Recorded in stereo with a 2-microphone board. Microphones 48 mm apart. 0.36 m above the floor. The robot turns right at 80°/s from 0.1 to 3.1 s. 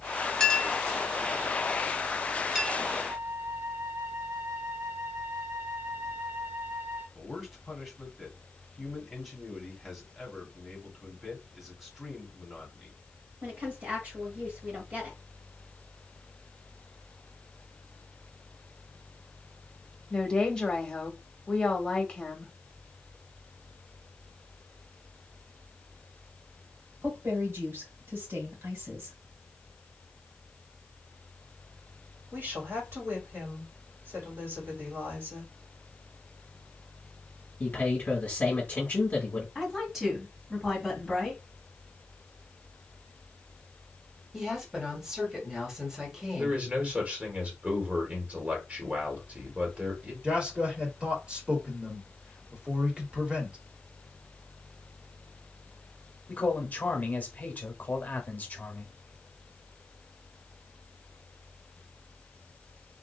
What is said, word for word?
The worst punishment that human ingenuity has ever been able to invent is extreme monotony. When it comes to actual use, we don't get it. No danger, I hope. We all like him. Pokeberry juice to stain ices. We shall have to whip him, said Elizabeth Eliza. He paid her the same attention that he would... I'd like to, replied Button Bright. He has been on circuit now since I came. There is no such thing as over-intellectuality, but there... Jaska had thought-spoken them before he could prevent. We call him charming as Paetor called Athens charming.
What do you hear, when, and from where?
0.4 s a clink: 15° left (ahead or behind), 0.8 m; by 2.7 s 20° right (ahead or behind), 0.8 m
3.1 s a flute: 60° right (ahead or behind), 1.6 m
7.2 s a man speaking: 5° right (ahead or behind), 1.7 m
13.4 s a woman speaking: 40° right (ahead or behind), 1.6 m
20.1 s a woman speaking: 15° left (ahead or behind), 1.2 m
27.0 s a woman speaking: 60° right (ahead or behind), 2 m
32.3 s a woman speaking: 55° right (ahead or behind), 3 m
37.6 s a man speaking: 35° left (ahead or behind), 1.4 m
39.5 s a woman speaking: 10° right (ahead or behind), 1.8 m
44.3 s a woman speaking: 10° right (ahead or behind), 1.6 m
46.4 s a man speaking: 30° right (ahead or behind), 1.4 m
50.2 s a man speaking: 25° right (ahead or behind), 1.5 m
56.3 s a man speaking: 35° left (ahead or behind), 0.9 m